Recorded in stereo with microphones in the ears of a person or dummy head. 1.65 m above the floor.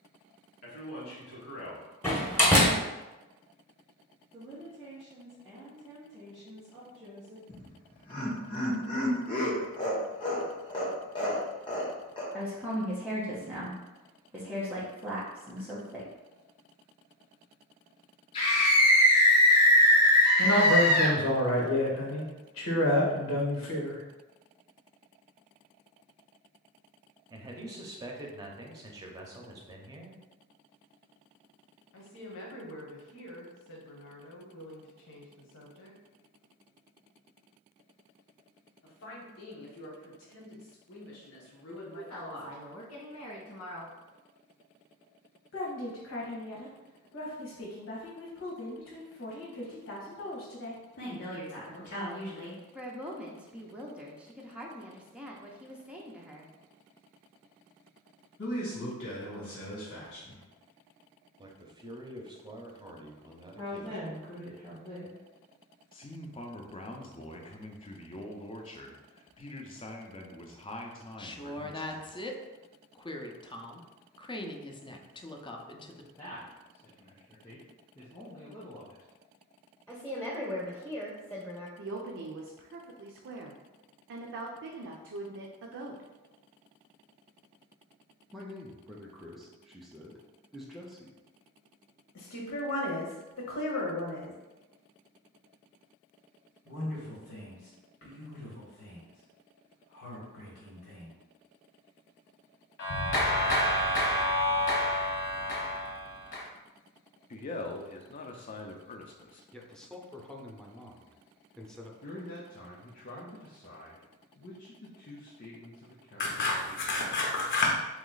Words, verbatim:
After lunch, he took her out. The limitations and temptations of Joseph. I was combing his hair just now. His hair's like flax and so thick. You're not bringing things all right yet, honey. Cheer up and don't you fear. And have you suspected nothing since your vessel has been here? I see him everywhere but here, said Bernardo, willing to change the subject. A fine thing if your pretended squeamishness ruined my ally. We're getting married tomorrow. Splendid, cried Henrietta. Roughly speaking, Buffy, we've pulled in between forty and fifty thousand dollars today. Playing billiards at the hotel, usually. For a moment, bewildered, she could hardly understand what he was saying to her. Lilius looked at him with satisfaction. Like the fury of Squire Hardy on that How then could it have been? Seeing Farmer Brown's boy coming through the old orchard, Peter decided that it was high time. Sure, that's it? queried Tom, craning his neck to look up into the back. There's only a little of it. I see him everywhere but here, said Bernard. The opening was perfectly square, and about big enough to admit a goat. My name, Brother Chris, she said, is Jessie. The stupider one is, the clearer one is. Wonderful things, beautiful things, heartbreaking things. To yell is not a sign of earnestness, yet the sulfur hung in my mind. And so during that time, he tried to decide which of the two statements of the character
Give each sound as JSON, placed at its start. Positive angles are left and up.
{"t": 0.6, "sound": "a man speaking", "side_deg": 55, "distance_m": 1.5}
{"t": 2.0, "sound": "a door slam", "side_deg": 15, "distance_m": 1.0}
{"t": 4.3, "sound": "a woman speaking", "side_deg": 0, "distance_m": 1.0}
{"t": 7.5, "sound": "laughter", "side_deg": 25, "distance_m": 1.1}
{"t": 12.3, "sound": "a woman speaking", "side_deg": -10, "distance_m": 1.0}
{"t": 18.3, "sound": "a scream", "side_deg": 25, "distance_m": 0.5}
{"t": 20.4, "sound": "a man speaking", "side_deg": 75, "distance_m": 1.5}
{"t": 27.3, "sound": "a man speaking", "side_deg": -20, "distance_m": 0.7}
{"t": 31.9, "sound": "a woman speaking", "side_deg": 75, "distance_m": 1.1}
{"t": 38.8, "sound": "a woman speaking", "side_deg": 65, "distance_m": 1.2}
{"t": 41.9, "sound": "a woman speaking", "side_deg": 90, "distance_m": 1.5}
{"t": 45.5, "sound": "a woman speaking", "side_deg": 70, "distance_m": 1.5}
{"t": 51.0, "sound": "a woman speaking", "side_deg": 45, "distance_m": 1.6}
{"t": 52.8, "sound": "a woman speaking", "side_deg": -5, "distance_m": 0.6}
{"t": 58.4, "sound": "a man speaking", "side_deg": 70, "distance_m": 1.9}
{"t": 61.4, "sound": "a man speaking", "side_deg": -20, "distance_m": 0.7}
{"t": 63.6, "sound": "a woman speaking", "side_deg": 10, "distance_m": 1.0}
{"t": 65.9, "sound": "a man speaking", "side_deg": 30, "distance_m": 0.6}
{"t": 71.2, "sound": "a woman speaking", "side_deg": 20, "distance_m": 0.5}
{"t": 76.2, "sound": "a man speaking", "side_deg": 15, "distance_m": 0.7}
{"t": 79.9, "sound": "a woman speaking", "side_deg": 5, "distance_m": 0.9}
{"t": 81.8, "sound": "a woman speaking", "side_deg": -70, "distance_m": 0.5}
{"t": 88.3, "sound": "a man speaking", "side_deg": 0, "distance_m": 0.6}
{"t": 92.2, "sound": "a woman speaking", "side_deg": 80, "distance_m": 1.1}
{"t": 96.7, "sound": "a man speaking", "side_deg": 55, "distance_m": 1.9}
{"t": 102.8, "sound": "a clap", "side_deg": 60, "distance_m": 1.2}
{"t": 107.3, "sound": "a man speaking", "side_deg": 35, "distance_m": 0.5}
{"t": 109.5, "sound": "a man speaking", "side_deg": 5, "distance_m": 0.7}
{"t": 112.0, "sound": "a man speaking", "side_deg": 45, "distance_m": 0.7}
{"t": 116.2, "sound": "scissors", "side_deg": 60, "distance_m": 0.8}